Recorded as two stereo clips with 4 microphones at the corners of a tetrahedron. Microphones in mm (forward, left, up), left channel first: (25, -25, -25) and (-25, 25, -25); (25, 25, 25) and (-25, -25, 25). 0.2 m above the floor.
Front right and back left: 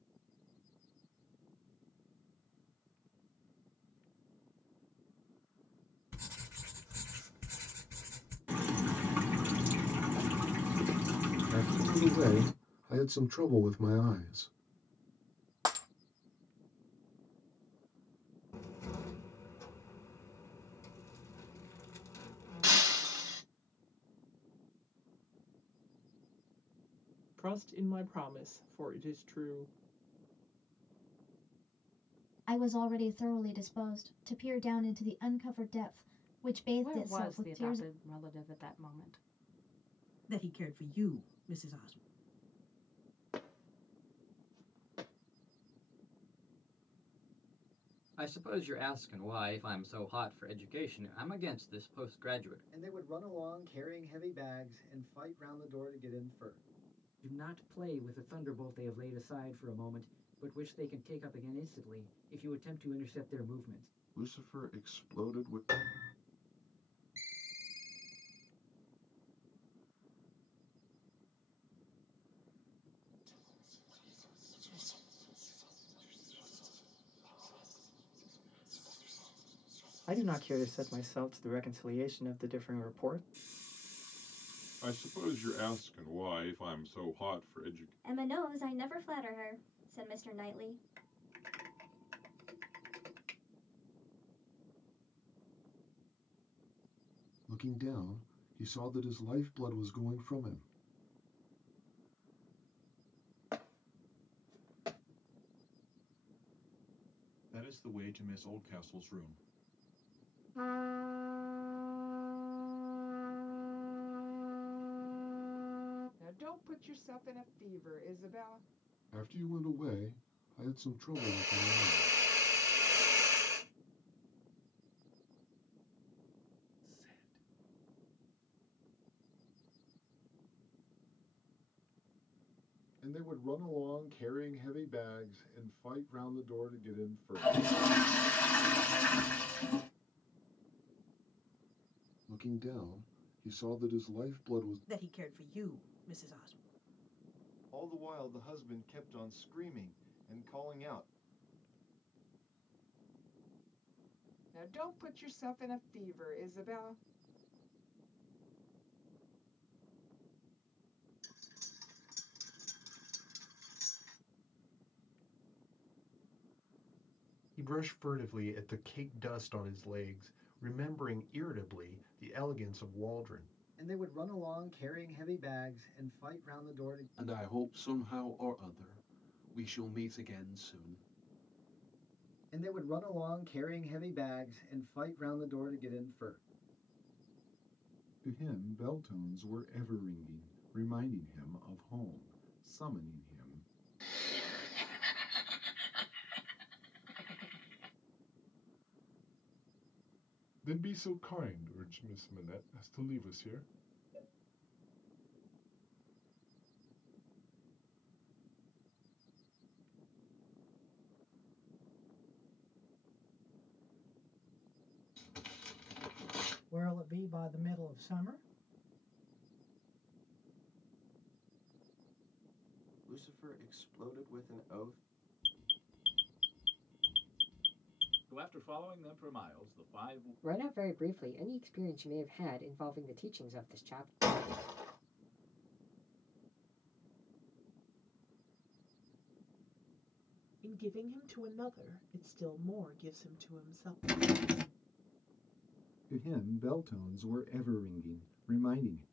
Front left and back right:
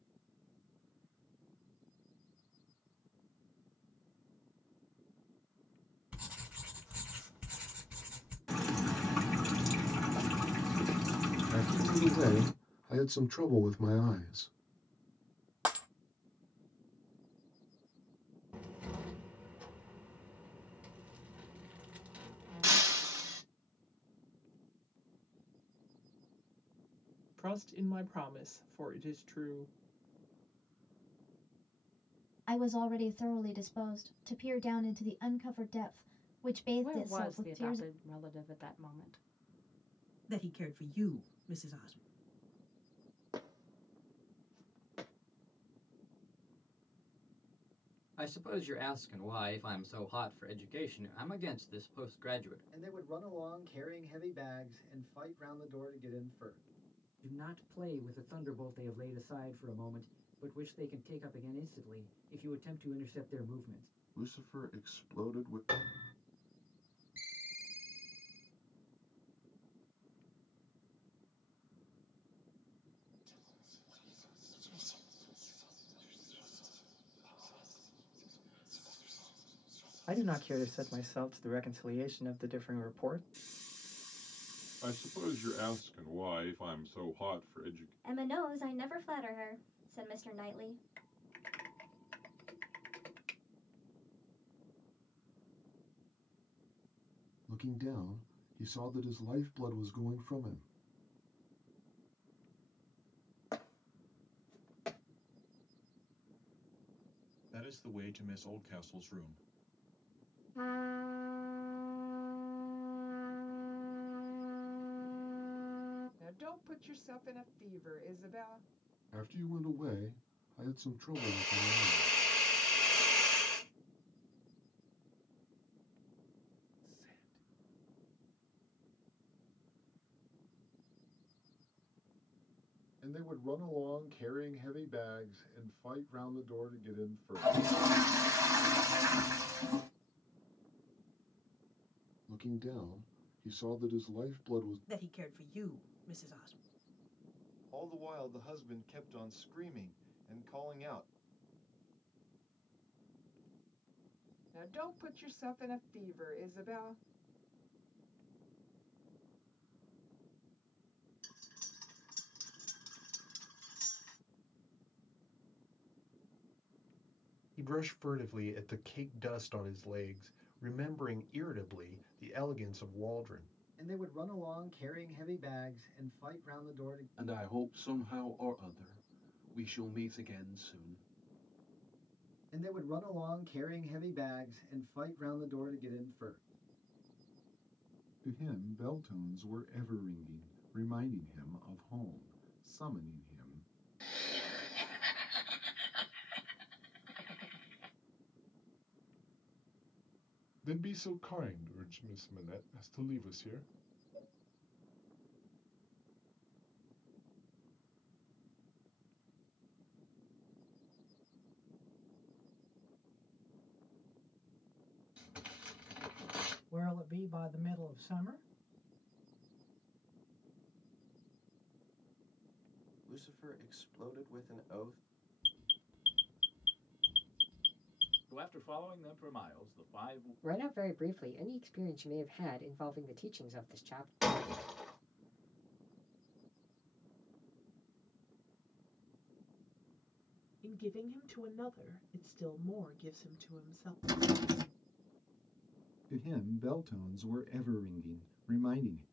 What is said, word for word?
After moving away, I had some trouble with my eyes. Trust in my promise, for it is true. I was already thoroughly disposed to peer down into the uncovered depth, which bathed Where itself was with the tears. Adopted relative at that moment? That he cared for you, Missus Osmond. I suppose you're asking why, if I'm so hot for education, I'm against this postgraduate. And they would run along carrying heavy bags and fight round the door to get in first. Do not play with the thunderbolt they have laid aside for a moment, but which they can take up again instantly if you attempt to intercept their movements. Lucifer exploded with... I do not care to set myself to the reconciliation of the differing reports. I suppose you're asking why, if I'm so hot for edu- Emma knows I never flatter her, said Mister Knightley. Looking down, he saw that his lifeblood was going from him. That is the way to Miss Oldcastle's room. Now don't put yourself in a fever, Isabella. After you went away, I had some trouble with my eyes. And they would run along carrying heavy bags and fight round the door to get in first. Looking down, he saw that his lifeblood was... That he cared for you, Missus Osmond. All the while, the husband kept on screaming and calling out. Now don't put yourself in a fever, Isabella. He brushed furtively at the caked dust on his legs, remembering irritably the elegance of Waldron. And they would run along carrying heavy bags and fight round the door to... And I hope somehow or other we shall meet again soon. And they would run along carrying heavy bags and fight round the door to get in first. To him, bell tones were ever ringing, reminding him of home, summoning him. Then be so kind, urged Miss Manette, as to leave us here. Where'll it be by the middle of summer? Lucifer exploded with an oath. So after following them for miles, the five... Run out very briefly any experience you may have had involving the teachings of this chapter. In giving him to another, it still more gives him to himself. To him, bell tones were ever ringing, reminding him.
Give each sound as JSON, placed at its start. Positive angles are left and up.
{"t": 6.1, "sound": "writing", "azimuth_deg": 160, "distance_m": 2.0}
{"t": 8.5, "sound": "dripping", "azimuth_deg": 135, "distance_m": 1.4}
{"t": 11.5, "sound": "a man speaking", "azimuth_deg": 110, "distance_m": 1.5}
{"t": 15.7, "sound": "breaking glass", "azimuth_deg": 155, "distance_m": 1.2}
{"t": 18.5, "sound": "a cupboard door", "azimuth_deg": -70, "distance_m": 0.5}
{"t": 22.6, "sound": "breaking glass", "azimuth_deg": 175, "distance_m": 0.8}
{"t": 27.4, "sound": "a woman speaking", "azimuth_deg": 150, "distance_m": 1.5}
{"t": 32.5, "sound": "a woman speaking", "azimuth_deg": 5, "distance_m": 1.3}
{"t": 36.8, "sound": "a woman speaking", "azimuth_deg": -10, "distance_m": 1.0}
{"t": 40.3, "sound": "a woman speaking", "azimuth_deg": -65, "distance_m": 1.6}
{"t": 43.3, "sound": "footsteps", "azimuth_deg": -130, "distance_m": 0.7}
{"t": 48.2, "sound": "a man speaking", "azimuth_deg": 90, "distance_m": 1.8}
{"t": 52.7, "sound": "a man speaking", "azimuth_deg": 165, "distance_m": 1.8}
{"t": 57.2, "sound": "a man speaking", "azimuth_deg": -155, "distance_m": 1.8}
{"t": 64.2, "sound": "a man speaking", "azimuth_deg": 20, "distance_m": 1.2}
{"t": 65.7, "sound": "a piano", "azimuth_deg": 165, "distance_m": 2.0}
{"t": 67.2, "sound": "a ringtone", "azimuth_deg": 165, "distance_m": 1.6}
{"t": 73.3, "sound": "whispering", "azimuth_deg": 180, "distance_m": 1.3}
{"t": 80.1, "sound": "a man speaking", "azimuth_deg": -175, "distance_m": 1.0}
{"t": 83.3, "sound": "a hiss", "azimuth_deg": 120, "distance_m": 1.7}
{"t": 84.8, "sound": "a man speaking", "azimuth_deg": -150, "distance_m": 1.5}
{"t": 88.0, "sound": "a woman speaking", "azimuth_deg": 165, "distance_m": 1.6}
{"t": 91.0, "sound": "typing on a keyboard", "azimuth_deg": 105, "distance_m": 0.6}
{"t": 93.3, "sound": "a finger snap", "azimuth_deg": -55, "distance_m": 0.8}
{"t": 97.5, "sound": "a man speaking", "azimuth_deg": -105, "distance_m": 1.3}
{"t": 103.5, "sound": "footsteps", "azimuth_deg": 80, "distance_m": 0.9}
{"t": 107.5, "sound": "a man speaking", "azimuth_deg": 135, "distance_m": 1.1}
{"t": 110.5, "sound": "a trumpet", "azimuth_deg": 80, "distance_m": 1.5}
{"t": 116.2, "sound": "a woman speaking", "azimuth_deg": 165, "distance_m": 1.1}
{"t": 119.1, "sound": "a man speaking", "azimuth_deg": -105, "distance_m": 1.2}
{"t": 121.2, "sound": "a hiss", "azimuth_deg": 120, "distance_m": 1.4}
{"t": 126.8, "sound": "whispering", "azimuth_deg": -145, "distance_m": 1.4}
{"t": 133.0, "sound": "a man speaking", "azimuth_deg": -95, "distance_m": 1.3}
{"t": 137.3, "sound": "a toilet flushing", "azimuth_deg": -105, "distance_m": 1.0}
{"t": 142.3, "sound": "a man speaking", "azimuth_deg": 165, "distance_m": 1.3}
{"t": 144.9, "sound": "a woman speaking", "azimuth_deg": 105, "distance_m": 1.1}
{"t": 147.7, "sound": "a man speaking", "azimuth_deg": -70, "distance_m": 1.0}
{"t": 154.5, "sound": "a woman speaking", "azimuth_deg": -135, "distance_m": 1.0}
{"t": 161.2, "sound": "cutlery clinking", "azimuth_deg": 105, "distance_m": 1.5}
{"t": 167.6, "sound": "a man speaking", "azimuth_deg": -20, "distance_m": 1.1}
{"t": 173.8, "sound": "a man speaking", "azimuth_deg": 170, "distance_m": 2.0}
{"t": 177.2, "sound": "a man speaking", "azimuth_deg": -140, "distance_m": 1.0}
{"t": 182.5, "sound": "a man speaking", "azimuth_deg": -105, "distance_m": 1.3}
{"t": 188.2, "sound": "a man speaking", "azimuth_deg": -175, "distance_m": 1.6}
{"t": 194.0, "sound": "laughter", "azimuth_deg": -5, "distance_m": 1.3}
{"t": 200.6, "sound": "a man speaking", "azimuth_deg": -20, "distance_m": 1.0}
{"t": 204.1, "sound": "a cowbell", "azimuth_deg": -150, "distance_m": 1.0}
{"t": 215.2, "sound": "tearing paper", "azimuth_deg": -100, "distance_m": 1.3}
{"t": 216.7, "sound": "a man speaking", "azimuth_deg": 165, "distance_m": 1.7}
{"t": 223.1, "sound": "a man speaking", "azimuth_deg": 135, "distance_m": 1.1}
{"t": 225.4, "sound": "an alarm", "azimuth_deg": -170, "distance_m": 0.9}
{"t": 228.3, "sound": "a man speaking", "azimuth_deg": 95, "distance_m": 1.3}
{"t": 230.4, "sound": "a man speaking", "azimuth_deg": 150, "distance_m": 1.2}
{"t": 234.2, "sound": "breaking glass", "azimuth_deg": 140, "distance_m": 1.3}
{"t": 240.6, "sound": "a woman speaking", "azimuth_deg": 95, "distance_m": 1.8}
{"t": 244.0, "sound": "a rattle", "azimuth_deg": -150, "distance_m": 0.6}
{"t": 246.1, "sound": "a man speaking", "azimuth_deg": -50, "distance_m": 1.1}